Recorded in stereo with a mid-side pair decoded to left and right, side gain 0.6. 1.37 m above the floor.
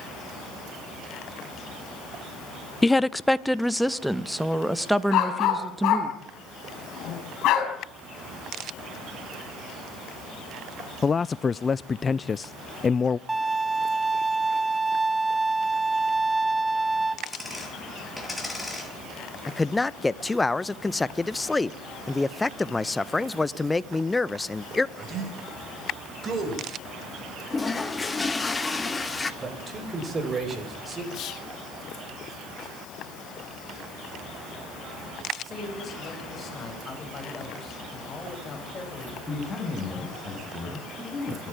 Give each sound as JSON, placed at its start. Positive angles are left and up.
{"t": 2.8, "sound": "a woman speaking", "azimuth_deg": 10, "distance_m": 0.7}
{"t": 5.1, "sound": "a dog barking", "azimuth_deg": 60, "distance_m": 7.5}
{"t": 11.0, "sound": "a man speaking", "azimuth_deg": 30, "distance_m": 0.5}
{"t": 13.3, "sound": "a violin", "azimuth_deg": -10, "distance_m": 1.9}
{"t": 17.2, "sound": "a dropped coin", "azimuth_deg": 5, "distance_m": 8.5}
{"t": 19.5, "sound": "a man speaking", "azimuth_deg": 15, "distance_m": 1.0}
{"t": 25.0, "sound": "a man speaking", "azimuth_deg": -35, "distance_m": 8.0}
{"t": 27.5, "sound": "a toilet flushing", "azimuth_deg": 15, "distance_m": 1.9}
{"t": 29.4, "sound": "a man speaking", "azimuth_deg": -30, "distance_m": 8.0}
{"t": 31.1, "sound": "whispering", "azimuth_deg": 50, "distance_m": 3.0}
{"t": 35.4, "sound": "a man speaking", "azimuth_deg": 30, "distance_m": 8.0}
{"t": 39.3, "sound": "a man speaking", "azimuth_deg": 20, "distance_m": 9.5}